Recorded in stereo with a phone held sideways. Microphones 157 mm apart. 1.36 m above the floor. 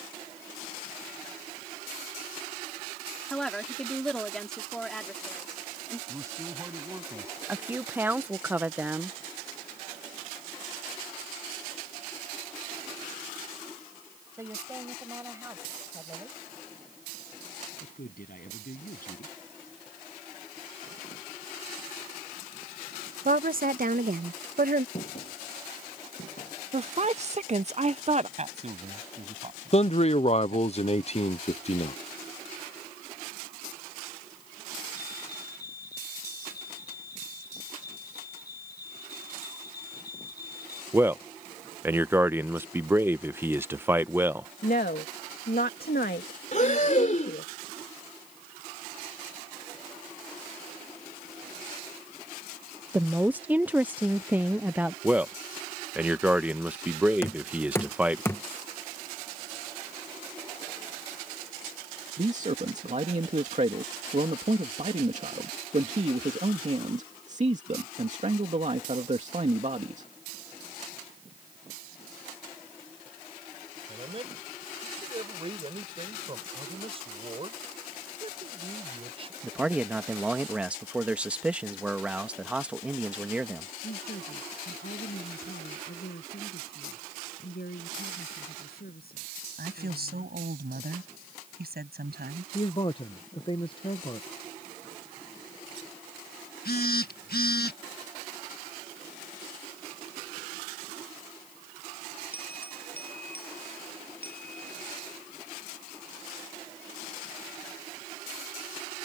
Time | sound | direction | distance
3.3 | a woman speaking | 5° left (ahead or behind) | ?
6.1 | a man speaking | 20° right (ahead or behind) | ?
7.5 | a woman speaking | 15° right (ahead or behind) | ?
14.4 | a woman speaking | 15° right (ahead or behind) | ?
17.8 | a man speaking | 65° left (ahead or behind) | ?
23.2 | a woman speaking | 65° right (ahead or behind) | ?
24.9 | footsteps | 45° left (ahead or behind) | ?
26.7 | a woman speaking | 45° right (ahead or behind) | ?
28.4 | a man speaking | 45° right (ahead or behind) | ?
29.7 | a man speaking | 40° left (ahead or behind) | ?
35.0 | a fire alarm | 75° left (ahead or behind) | ?
40.9 | a man speaking | 15° right (ahead or behind) | ?
44.6 | a woman speaking | 80° left | ?
46.5 | breathing | 50° left (ahead or behind) | ?
52.9 | a woman speaking | 10° right (ahead or behind) | ?
55.0 | a man speaking | 10° right (ahead or behind) | ?
57.2 | knocking | 15° left (ahead or behind) | ?
62.2 | a man speaking | 50° right (ahead or behind) | ?
73.9 | a man speaking | 35° right (ahead or behind) | ?
79.4 | a man speaking | 5° right (ahead or behind) | ?
83.8 | a woman speaking | 75° left (ahead or behind) | ?
89.6 | a woman speaking | 85° right | ?
92.5 | a man speaking | 30° left (ahead or behind) | ?
96.7 | a phone buzzing | 80° left | ?
102.3 | a bell | 90° left | ?